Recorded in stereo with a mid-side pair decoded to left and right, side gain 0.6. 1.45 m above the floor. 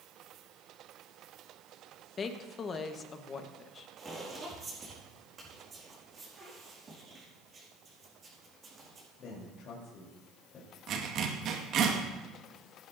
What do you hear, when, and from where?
2.2 s a woman speaking: 40° left, 1.3 m
4.0 s footsteps: 30° right, 5 m
9.2 s a man speaking: 50° left, 4 m
10.9 s a zipper: 55° right, 1.9 m